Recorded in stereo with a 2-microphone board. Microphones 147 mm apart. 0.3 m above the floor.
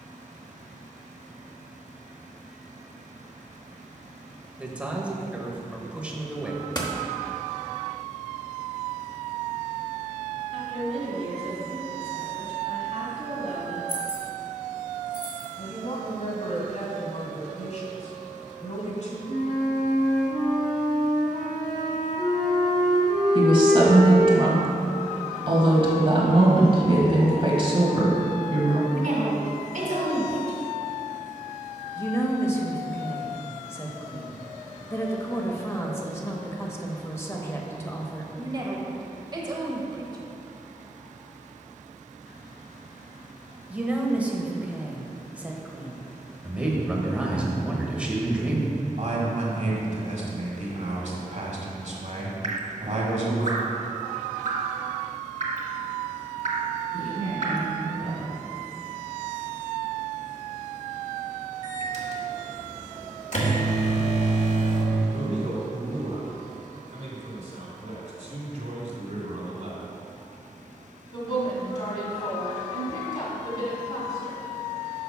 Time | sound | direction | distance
4.6 | a man speaking | 10° right (ahead or behind) | 0.9 m
6.8 | a door slam | 25° left (ahead or behind) | 0.9 m
10.5 | a woman speaking | 45° right (ahead or behind) | 1.9 m
13.9 | keys jangling | 60° right (ahead or behind) | 2 m
15.6 | a woman speaking | 50° left (ahead or behind) | 2 m
19.3 | a flute | 70° left (ahead or behind) | 2.5 m
23.4 | a woman speaking | 35° right (ahead or behind) | 1.7 m
28.9 | a woman speaking | 65° right (ahead or behind) | 2.5 m
31.9 | a woman speaking | 20° left (ahead or behind) | 0.9 m
38.4 | a woman speaking | 30° right (ahead or behind) | 1.2 m
43.7 | a woman speaking | 10° right (ahead or behind) | 1.0 m
46.4 | a man speaking | 5° right (ahead or behind) | 1.3 m
49.0 | a man speaking | 55° right (ahead or behind) | 1.8 m
52.4 | dripping | 55° right (ahead or behind) | 0.8 m
56.9 | a woman speaking | 50° left (ahead or behind) | 2 m
61.6 | a microwave | 55° left (ahead or behind) | 1.3 m
65.1 | a man speaking | 55° right (ahead or behind) | 2 m
71.1 | a woman speaking | 50° left (ahead or behind) | 1.5 m